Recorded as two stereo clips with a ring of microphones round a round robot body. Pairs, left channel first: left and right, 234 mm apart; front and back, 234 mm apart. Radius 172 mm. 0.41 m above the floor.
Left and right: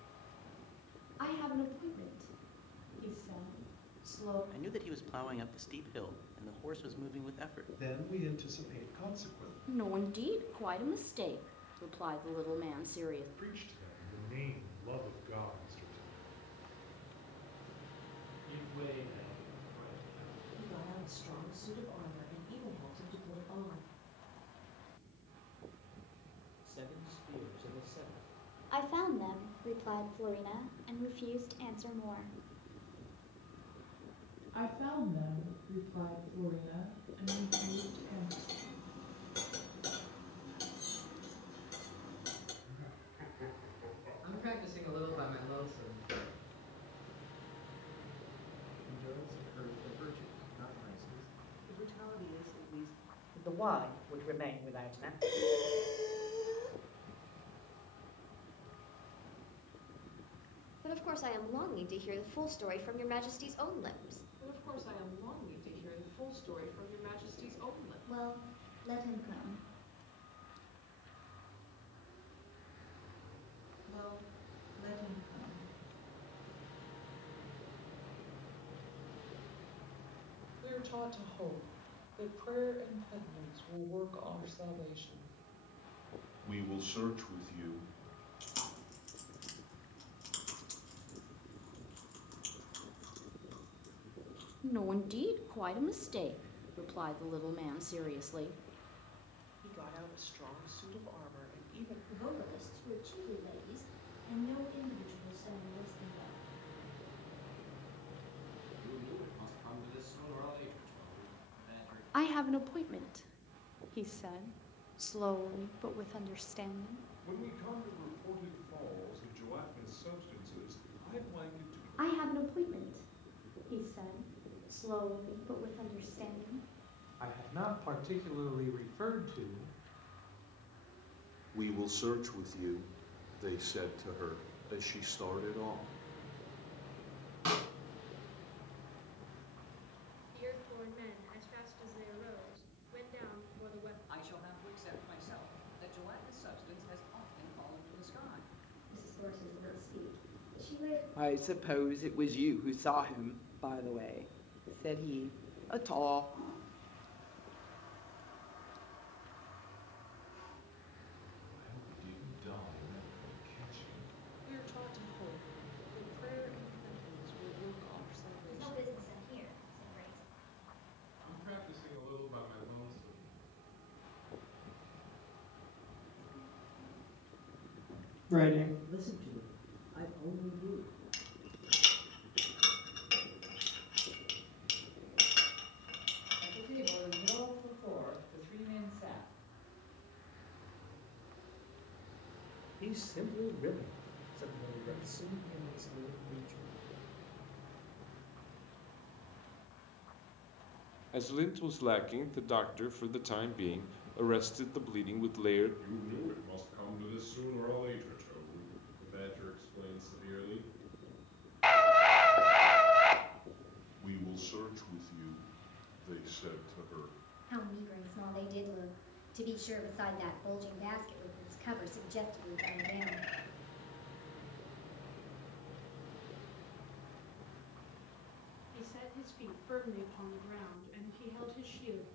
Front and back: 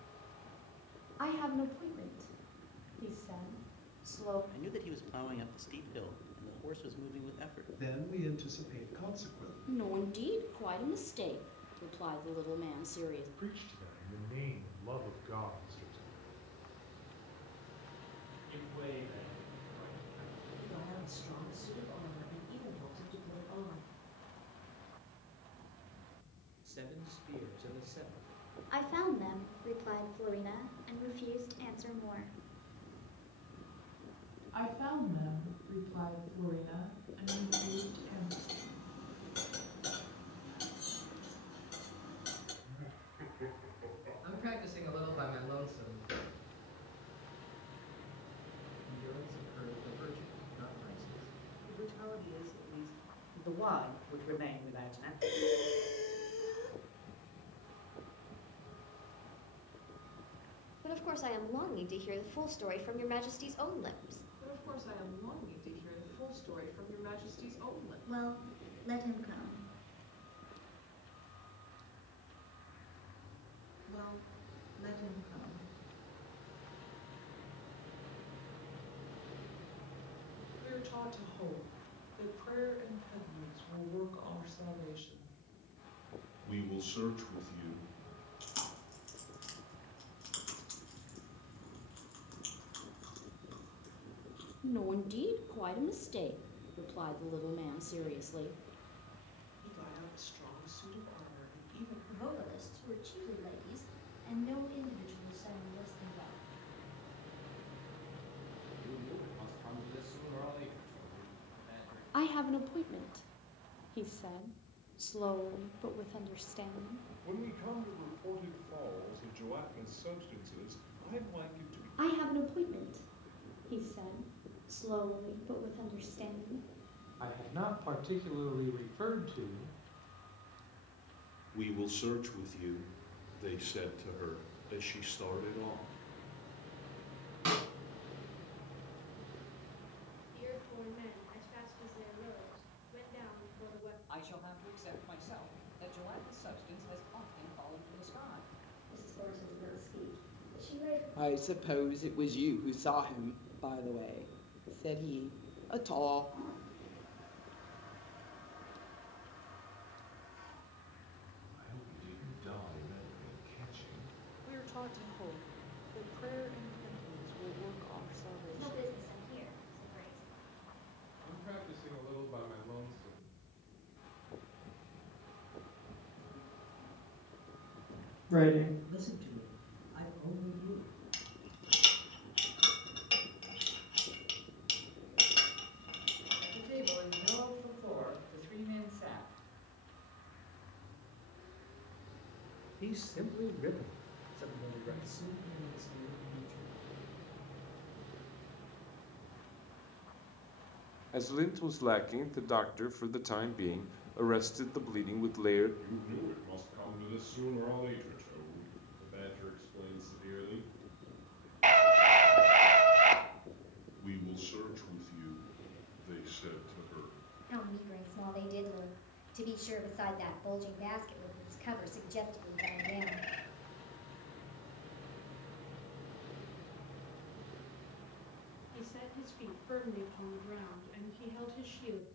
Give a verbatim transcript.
I have an appointment, he said, slowly. I knew that he was plowing up the steep hill, and the horse was moving with effort. Then we anticipate consequences. No, indeed, quite a mistake, replied the little man seriously. Preach to them in the name and love of God, Mister Give way, then. He got out a strong suit of armor and even helped him to put it on. Seven spears and the seventh. I found them, replied Florina, and refused to answer more. I found them, replied Florina, and refused to answer. I'm practicing a little by my lonesome. Endurance and courage are virtues, not vices. The brutality is, at least... The wine would remain without an appetite. But of course I am longing to hear the full story from your Majesty's own lips. But of course I am longing to hear the full story from your Majesty's own lips. Well, let him come. Well, let him come. We are taught to hope that prayer and penitence will work our salvation. We will search with you. No, indeed, quite a mistake, replied the little man seriously. He got out a strong suit of armor and even... The vocalists were chiefly ladies, and no individual sang less than well. You knew it must come to this sooner or later, Toad. Better... I have an appointment, he said, slowly but with understanding. When we come to reported falls of gelatinous substances, I'd like it to be... I have an appointment, he said, slowly but with understanding. I have not particularly referred to... We will search with you, they said to her as she started off. The earth-born men, as fast as they arose, went down before the weapon. I shall have to accept myself that gelatinous substance has often fallen from the sky. Missus Thornton did not speak, but she later... I suppose it was you who saw him, by the way, said he, a tall... I hope he didn't die rather than catch him. We are taught to hope that prayer and penitence will work our salvation. There's no business out here, said Grace. I'm practicing a little by my lonesome. Writing. Listen to me. I'm only you. At the table is no for four, the three men sat. He's simply ripping, said the more regretful. We'll soon hear its third region. As lint was lacking, the doctor, for the time being, arrested the bleeding with layered... You knew it must come to this sooner or later, Toad, the badger explained severely. We will search with you, they said to her. How meager and small they did look. To be sure, beside that bulging basket with its cover suggestively drawn down. He set his feet firmly upon the ground, and he held his shield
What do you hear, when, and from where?
1.2 s a woman speaking: 80° left, 2.5 m
4.5 s a man speaking: 5° left, 1.0 m
7.8 s a man speaking: 40° left, 3 m
9.7 s a woman speaking: 15° right, 1.1 m
13.4 s a man speaking: 120° right, 1.6 m
18.5 s a man speaking: 110° right, 2.5 m
20.6 s a woman speaking: 35° left, 3.5 m
26.6 s a man speaking: 150° right, 1.1 m
28.7 s a woman speaking: 30° left, 1.5 m
34.5 s a woman speaking: 140° right, 2.5 m
37.3 s cutlery clinking: 15° left, 4.5 m
42.6 s laughter: 140° right, 3 m
44.2 s a man speaking: 130° right, 1.9 m
46.1 s a thud: 35° left, 4 m
48.9 s a man speaking: 20° left, 4.5 m
53.4 s a man speaking: 5° left, 2.5 m
55.2 s breathing: 20° left, 1.4 m
60.8 s a woman speaking: 45° left, 1.3 m
64.4 s a woman speaking: 20° left, 4 m
68.1 s a woman speaking: 160° left, 2.5 m
73.9 s a woman speaking: 25° left, 5.5 m
80.6 s a woman speaking: 20° right, 2.5 m
86.4 s a man speaking: 5° right, 2 m
88.4 s chewing: 30° left, 4 m
94.6 s a woman speaking: 5° right, 0.8 m
99.6 s a woman speaking: 10° right, 2 m
102.1 s a woman speaking: 80° left, 3.5 m
108.8 s a man speaking: 95° right, 3 m
112.1 s a woman speaking: 5° left, 0.8 m
117.2 s a man speaking: 135° left, 2.0 m
122.0 s a woman speaking: 165° right, 1.1 m
127.2 s a man speaking: 145° right, 1.3 m
131.5 s a man speaking: 25° right, 1.2 m
137.4 s a snare drum: 140° right, 3.5 m
140.3 s a woman speaking: 55° right, 1.5 m
144.1 s a man speaking: 60° left, 3 m
148.9 s a woman speaking: 90° right, 2.5 m
151.2 s a woman speaking: 15° left, 0.8 m
156.3 s a toilet flushing: 30° left, 5 m
161.5 s a man speaking: 110° right, 4 m
164.5 s a woman speaking: 75° left, 1.6 m
168.5 s a woman speaking: 40° left, 3.5 m
171.2 s a man speaking: 90° right, 2.5 m
175.9 s writing: 20° left, 3.5 m
178.9 s a man speaking: 155° right, 3.5 m
181.1 s a rattle: 65° left, 2 m
186.4 s a man speaking: 155° left, 2 m
192.8 s a man speaking: 40° left, 1.6 m
194.9 s a man speaking: 40° right, 1.7 m
201.1 s a man speaking: 60° left, 0.8 m
205.8 s a man speaking: 130° right, 1.9 m
211.6 s a scream: straight behind, 0.9 m
214.0 s a man speaking: 20° left, 2.5 m
217.5 s a woman speaking: 55° left, 2.5 m
222.6 s a bird: 60° left, 1.5 m
228.7 s a woman speaking: 45° left, 5 m